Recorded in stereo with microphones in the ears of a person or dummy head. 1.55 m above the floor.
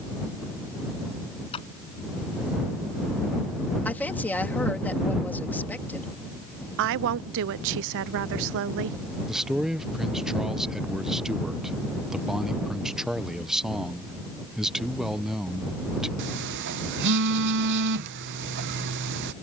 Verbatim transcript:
I fancy I heard that what was expected. I won't do it, she said rather slowly. The story of Prince Charles Edward Stuart, the Bonnie Prince Charlie of song, is too well known to...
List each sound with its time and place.
1.5 s a clap: 30° left (ahead or behind)
3.9 s a woman speaking: 10° left (ahead or behind)
6.8 s a woman speaking: 60° right (ahead or behind)
9.3 s a man speaking: centre (ahead or behind)
16.2 s a phone buzzing: 55° right (ahead or behind)